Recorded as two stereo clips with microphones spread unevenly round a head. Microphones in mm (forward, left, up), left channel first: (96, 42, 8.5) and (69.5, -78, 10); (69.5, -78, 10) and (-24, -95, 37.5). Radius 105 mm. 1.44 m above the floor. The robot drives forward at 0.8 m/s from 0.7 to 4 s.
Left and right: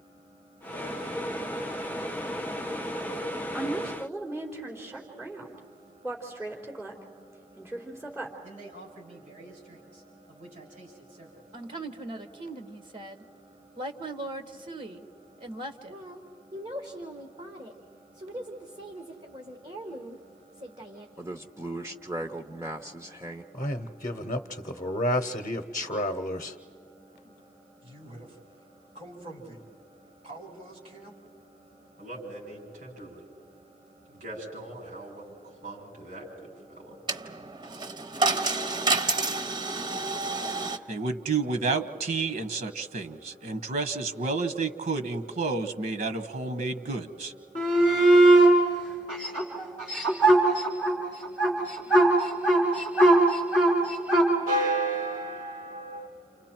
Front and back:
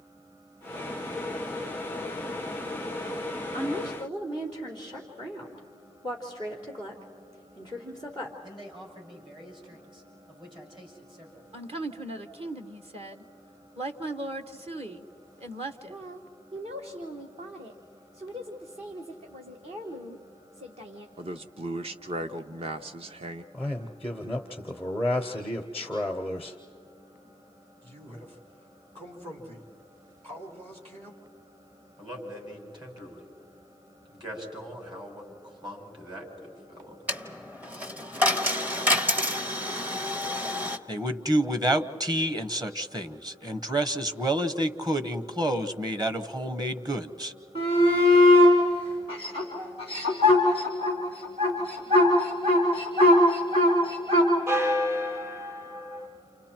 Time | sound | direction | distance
3.5 | a woman speaking | 170° left | 3 m
8.4 | a man speaking | 140° right | 7 m
11.5 | a woman speaking | 150° right | 1.3 m
15.9 | a woman speaking | 165° right | 1.2 m
21.2 | a man speaking | straight behind | 0.6 m
23.5 | a man speaking | 100° left | 0.8 m
27.8 | a man speaking | 155° right | 4 m
32.0 | a man speaking | 135° right | 7 m
37.1 | a dropped coin | 130° right | 0.9 m
40.9 | a man speaking | 120° right | 1.2 m
47.5 | a shout | 150° left | 3 m
54.5 | a bell | 115° right | 4.5 m